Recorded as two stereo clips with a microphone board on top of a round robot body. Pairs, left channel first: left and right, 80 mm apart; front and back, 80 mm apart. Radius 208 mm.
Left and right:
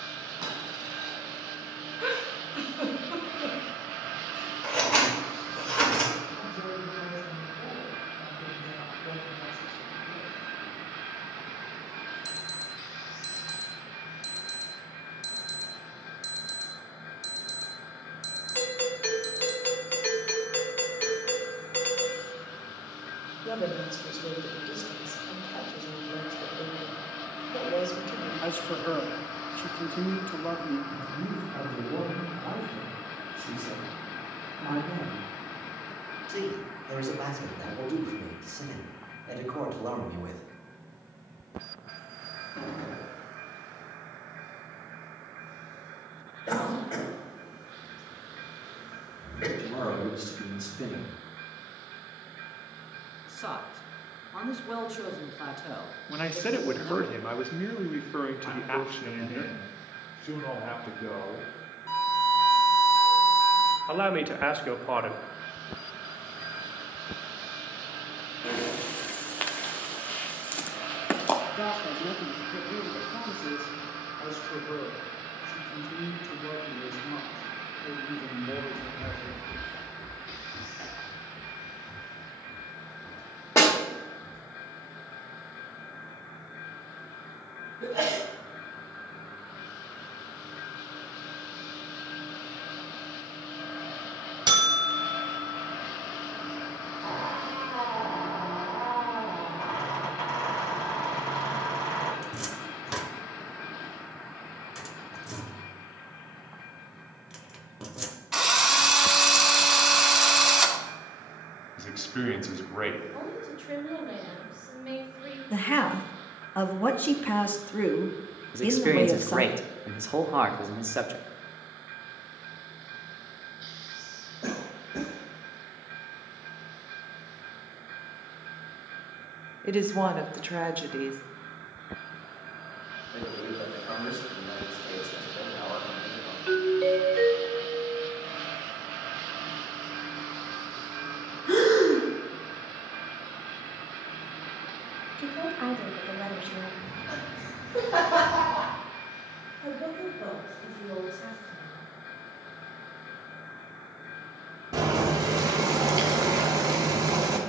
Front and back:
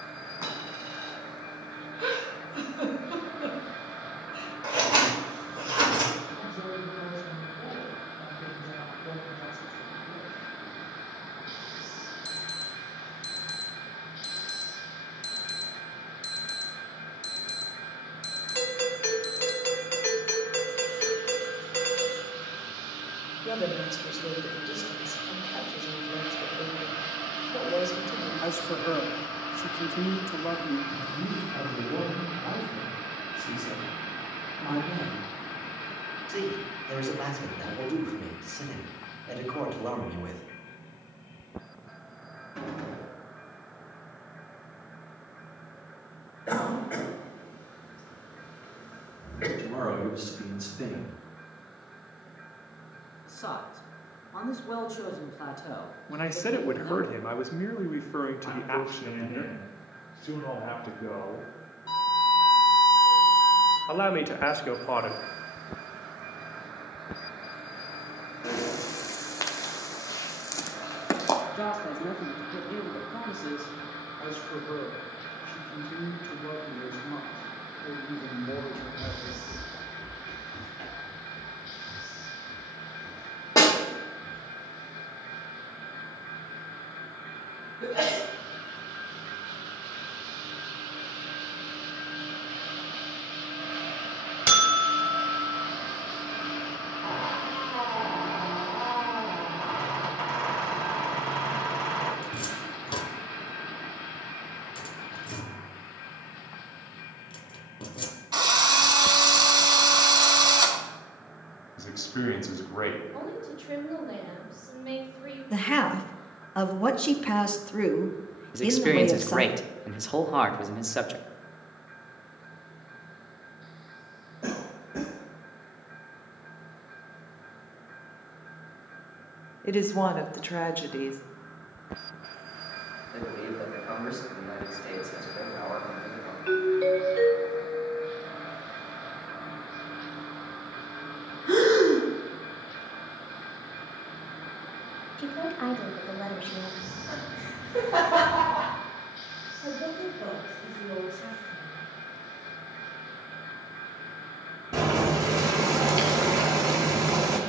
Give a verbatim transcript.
Observe the person on the floor while picking it up, working out its weight. The other nurse was heard at a distance and kept his old legs for picking. What was he to do? As for her, she continued to love him. "You are the woman I love," she said. "My Mary." "See, there is a baton that will do for me to sit in, and a cord to lower me with." Tomorrow he was to begin spinning. Besides, on this well-chosen plateau... When I said it would hurt him, I was merely referring to the action of the hand. Soon I'll have to go. Allow me to ask your pardon. Doc has nothing to put in but promises. As for her, she continued to love me as much, or even more than ever. His experience is great. Only to trim the lamps and make free the half of what she passed through. His experience is great, and his whole heart was in his subject. It is one of the tragedies. I believe that the Congress of the United States has been our only opponent. She quite idled with the letter she held. A book of books is the Old Testament.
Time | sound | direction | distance
0.4 | a dropped coin | 130° right | 2.5 m
2.0 | a giggle | 165° right | 1.5 m
4.6 | scissors | 165° left | 2.5 m
6.3 | a woman speaking | 135° left | 4 m
12.2 | an alarm | 75° left | 3 m
18.6 | a doorbell | 40° left | 1.4 m
23.4 | a woman speaking | 90° left | 1.8 m
28.4 | a man speaking | 35° left | 1.0 m
30.9 | a man speaking | 155° right | 3 m
36.3 | a man speaking | 130° right | 2 m
42.5 | a gunshot | 95° left | 4 m
46.5 | a cough | 70° left | 2.5 m
49.6 | a man speaking | 115° left | 3.5 m
53.3 | a man speaking | 5° right | 1.6 m
56.1 | a man speaking | 25° left | 0.9 m
58.4 | a man speaking | 30° left | 1.4 m
61.9 | a violin | 40° left | 1.0 m
63.9 | a man speaking | 35° right | 0.9 m
68.4 | breathing | 25° left | 1.0 m
71.5 | a woman speaking | 40° left | 1.1 m
74.2 | a man speaking | 60° left | 2 m
78.5 | running footsteps | 135° right | 3.5 m
83.6 | a snare drum | 40° left | 2 m
87.8 | a sneeze | 145° right | 4 m
94.5 | a buzzer | 115° right | 1.4 m
97.0 | a squeak | 135° left | 4 m
102.2 | a cupboard door | 5° right | 0.8 m
108.3 | a drill | 175° right | 1.1 m
111.8 | a man speaking | 15° left | 1.5 m
113.1 | a woman speaking | 165° right | 2.5 m
115.5 | a woman speaking | 60° left | 1.0 m
118.5 | a man speaking | 100° right | 1.0 m
124.4 | a cough | 125° right | 3.5 m
129.6 | a woman speaking | 45° right | 0.9 m
133.1 | a man speaking | 105° left | 3.5 m
136.5 | a doorbell | 165° left | 1.9 m
141.5 | breathing | 140° left | 2.5 m
145.2 | a woman speaking | 50° right | 1.4 m
146.8 | laughter | 155° left | 4 m
149.6 | a woman speaking | 165° right | 2.5 m
154.7 | boiling | 135° right | 1.0 m